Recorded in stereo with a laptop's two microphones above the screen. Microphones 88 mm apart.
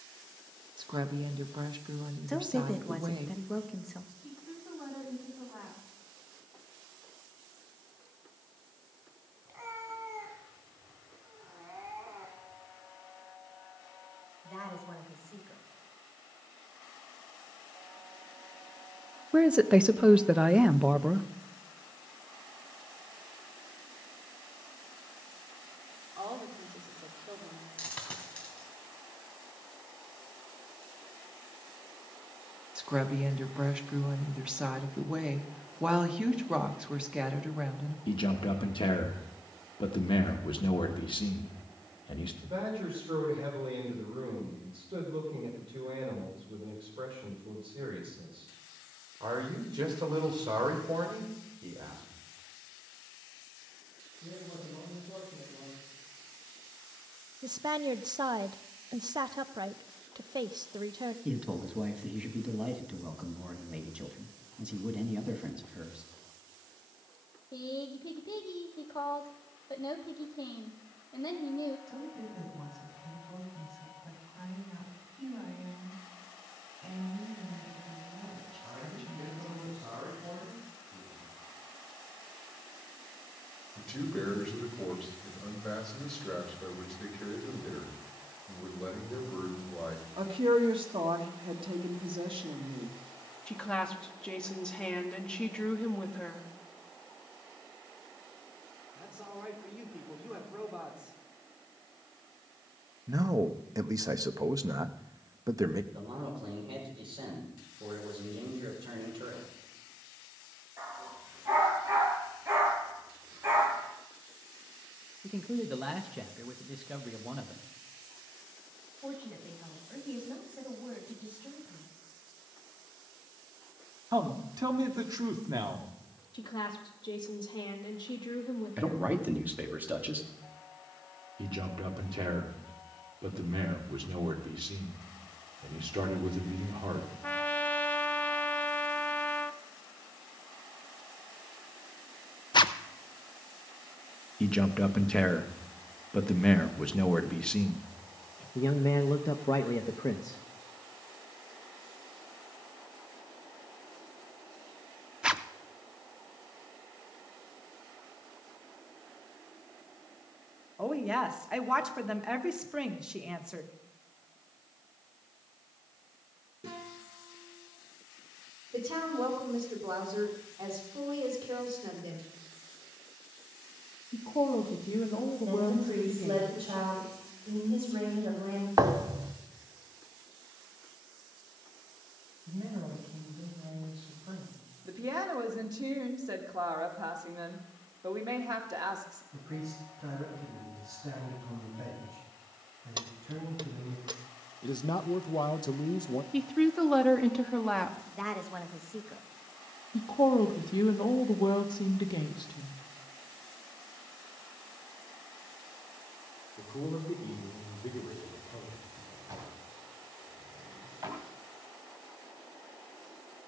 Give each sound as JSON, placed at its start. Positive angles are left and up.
{"t": 0.8, "sound": "a woman speaking", "side_deg": -55, "distance_m": 0.7}
{"t": 2.3, "sound": "a woman speaking", "side_deg": 0, "distance_m": 1.3}
{"t": 4.2, "sound": "a woman speaking", "side_deg": -20, "distance_m": 8.5}
{"t": 9.4, "sound": "a cat meowing", "side_deg": -30, "distance_m": 3.0}
{"t": 14.4, "sound": "a woman speaking", "side_deg": 5, "distance_m": 4.5}
{"t": 19.3, "sound": "a woman speaking", "side_deg": -10, "distance_m": 0.7}
{"t": 26.2, "sound": "a woman speaking", "side_deg": -60, "distance_m": 2.5}
{"t": 27.8, "sound": "a dropped coin", "side_deg": 15, "distance_m": 3.0}
{"t": 32.8, "sound": "a woman speaking", "side_deg": -10, "distance_m": 0.9}
{"t": 38.1, "sound": "a man speaking", "side_deg": 65, "distance_m": 1.3}
{"t": 42.4, "sound": "a man speaking", "side_deg": -85, "distance_m": 3.5}
{"t": 49.2, "sound": "a man speaking", "side_deg": -60, "distance_m": 4.0}
{"t": 54.2, "sound": "a man speaking", "side_deg": -10, "distance_m": 7.5}
{"t": 57.4, "sound": "a woman speaking", "side_deg": -50, "distance_m": 0.6}
{"t": 61.2, "sound": "a man speaking", "side_deg": -10, "distance_m": 1.4}
{"t": 67.5, "sound": "a woman speaking", "side_deg": 45, "distance_m": 2.0}
{"t": 71.9, "sound": "a woman speaking", "side_deg": 0, "distance_m": 8.0}
{"t": 78.6, "sound": "a man speaking", "side_deg": -35, "distance_m": 8.0}
{"t": 83.8, "sound": "a man speaking", "side_deg": 5, "distance_m": 5.5}
{"t": 90.2, "sound": "a woman speaking", "side_deg": -70, "distance_m": 1.5}
{"t": 93.5, "sound": "a woman speaking", "side_deg": 10, "distance_m": 1.9}
{"t": 99.0, "sound": "a man speaking", "side_deg": -10, "distance_m": 3.5}
{"t": 103.1, "sound": "a man speaking", "side_deg": -40, "distance_m": 0.9}
{"t": 105.9, "sound": "a man speaking", "side_deg": -70, "distance_m": 4.0}
{"t": 110.8, "sound": "a dog barking", "side_deg": -30, "distance_m": 8.0}
{"t": 115.2, "sound": "a man speaking", "side_deg": -10, "distance_m": 0.8}
{"t": 119.0, "sound": "a woman speaking", "side_deg": -20, "distance_m": 7.5}
{"t": 124.1, "sound": "a man speaking", "side_deg": -45, "distance_m": 1.8}
{"t": 126.3, "sound": "a woman speaking", "side_deg": 55, "distance_m": 2.0}
{"t": 128.8, "sound": "a man speaking", "side_deg": -20, "distance_m": 1.9}
{"t": 131.4, "sound": "a man speaking", "side_deg": -70, "distance_m": 2.0}
{"t": 137.2, "sound": "a trumpet", "side_deg": 15, "distance_m": 0.5}
{"t": 142.5, "sound": "a zipper", "side_deg": 55, "distance_m": 0.5}
{"t": 144.4, "sound": "a man speaking", "side_deg": 10, "distance_m": 0.6}
{"t": 148.6, "sound": "a man speaking", "side_deg": 40, "distance_m": 0.5}
{"t": 155.2, "sound": "a zipper", "side_deg": -10, "distance_m": 0.5}
{"t": 160.8, "sound": "a woman speaking", "side_deg": -5, "distance_m": 0.9}
{"t": 166.6, "sound": "a guitar", "side_deg": -60, "distance_m": 3.0}
{"t": 168.7, "sound": "a woman speaking", "side_deg": -60, "distance_m": 3.0}
{"t": 174.1, "sound": "a woman speaking", "side_deg": 50, "distance_m": 2.0}
{"t": 175.4, "sound": "a woman speaking", "side_deg": -85, "distance_m": 5.5}
{"t": 178.8, "sound": "a thud", "side_deg": -45, "distance_m": 0.7}
{"t": 182.5, "sound": "a man speaking", "side_deg": -70, "distance_m": 5.0}
{"t": 184.8, "sound": "a woman speaking", "side_deg": -45, "distance_m": 1.5}
{"t": 189.3, "sound": "a man speaking", "side_deg": -45, "distance_m": 7.0}
{"t": 193.0, "sound": "keys jangling", "side_deg": -55, "distance_m": 0.6}
{"t": 194.6, "sound": "a man speaking", "side_deg": 55, "distance_m": 0.7}
{"t": 196.3, "sound": "a woman speaking", "side_deg": 0, "distance_m": 1.4}
{"t": 198.1, "sound": "a woman speaking", "side_deg": -5, "distance_m": 1.3}
{"t": 199.9, "sound": "a woman speaking", "side_deg": 55, "distance_m": 1.5}
{"t": 206.6, "sound": "a man speaking", "side_deg": 50, "distance_m": 3.0}
{"t": 209.0, "sound": "a drawer", "side_deg": -50, "distance_m": 2.5}